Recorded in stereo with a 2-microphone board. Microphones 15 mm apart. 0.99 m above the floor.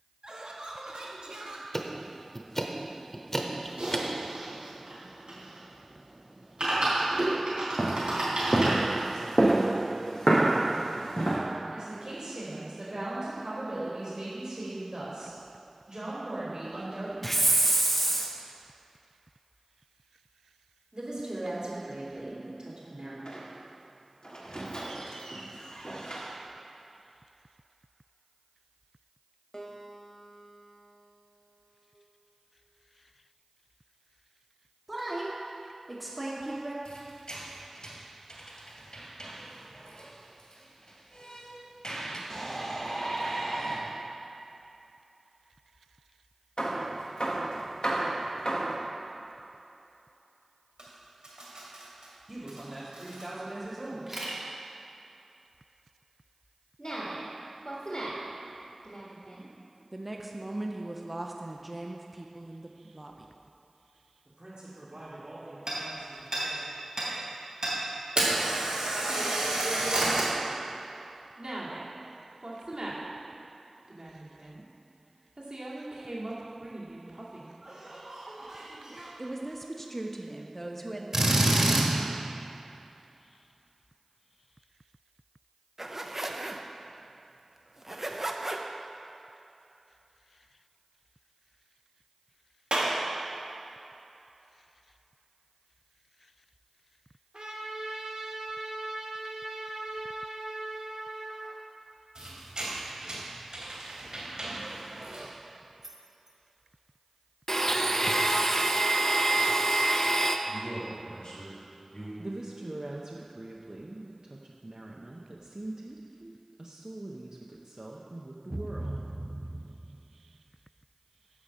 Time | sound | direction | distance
0.2 | laughter | 65° right (ahead or behind) | 1.6 m
1.7 | ticking | 25° left (ahead or behind) | 0.8 m
3.8 | typing on a keyboard | 85° right | 4 m
7.8 | footsteps | 15° left (ahead or behind) | 2.5 m
11.7 | a woman speaking | 55° right (ahead or behind) | 4 m
17.2 | a hiss | 10° left (ahead or behind) | 0.8 m
20.9 | a woman speaking | 65° right (ahead or behind) | 3 m
23.2 | a squeak | 60° left (ahead or behind) | 1.6 m
29.5 | a guitar | 40° left (ahead or behind) | 1.0 m
34.9 | a woman speaking | 10° right (ahead or behind) | 1.2 m
36.9 | a squeak | 60° left (ahead or behind) | 2 m
42.3 | a shout | 25° left (ahead or behind) | 3.5 m
46.6 | hammering | 70° left (ahead or behind) | 1.4 m
50.8 | a dropped coin | 85° right | 2.5 m
52.3 | a man speaking | 5° right (ahead or behind) | 3 m
54.1 | a camera shutter | 25° right (ahead or behind) | 2 m
56.8 | a woman speaking | 65° left (ahead or behind) | 1.7 m
59.9 | a woman speaking | 10° right (ahead or behind) | 0.6 m
64.2 | a man speaking | 75° right (ahead or behind) | 3 m
65.7 | hammering | 45° right (ahead or behind) | 3 m
68.2 | a camera shutter | 75° right (ahead or behind) | 2.5 m
71.4 | a woman speaking | 55° right (ahead or behind) | 2.5 m
77.6 | laughter | 60° right (ahead or behind) | 1.6 m
79.2 | a woman speaking | 15° left (ahead or behind) | 1.0 m
81.1 | a drill | 30° right (ahead or behind) | 1.7 m
85.8 | a zipper | 20° right (ahead or behind) | 0.6 m
92.7 | a clap | 75° right (ahead or behind) | 1.4 m
97.3 | a trumpet | 70° right (ahead or behind) | 1.7 m
102.2 | a squeak | 55° right (ahead or behind) | 3.5 m
105.8 | keys jangling | 35° right (ahead or behind) | 1.0 m
107.5 | a blender | 30° left (ahead or behind) | 0.6 m
110.5 | a man speaking | 75° left (ahead or behind) | 4 m
112.2 | a woman speaking | 50° right (ahead or behind) | 0.7 m
118.5 | a thud | 45° right (ahead or behind) | 1.0 m